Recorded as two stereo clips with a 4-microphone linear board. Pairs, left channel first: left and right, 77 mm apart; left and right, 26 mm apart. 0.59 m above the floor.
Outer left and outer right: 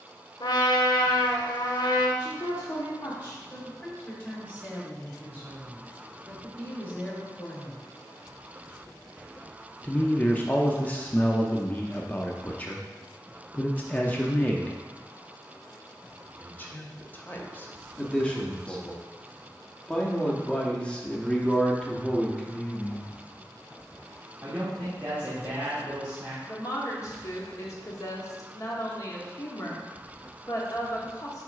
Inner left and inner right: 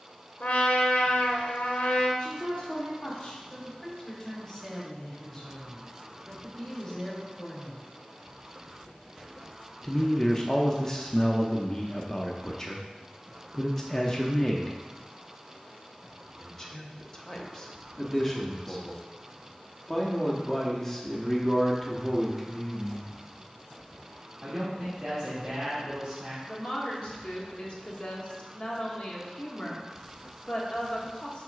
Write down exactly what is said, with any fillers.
Tivemos comments from a quick return Sammy into his rooms. What did he was there before him? To me, there's always the smell of the meat about a butcher, but it's as you're made. Check the types. Addition photo. Final advice in regard to Holy Communion. I don't think that's a bad little snack. The modern spook is possessed not only of humor, but of a caustic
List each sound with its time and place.
0.4 s a trumpet: 70° left (ahead or behind), 0.8 m
2.2 s a woman speaking: 60° left (ahead or behind), 1.1 m
3.5 s a woman speaking: 25° left (ahead or behind), 1.8 m
9.8 s a man speaking: 20° left (ahead or behind), 0.6 m
16.4 s a man speaking: 25° left (ahead or behind), 0.9 m
18.0 s a man speaking: 15° left (ahead or behind), 1.0 m
24.4 s a man speaking: 20° right (ahead or behind), 2.0 m
26.5 s a woman speaking: 45° left (ahead or behind), 1.3 m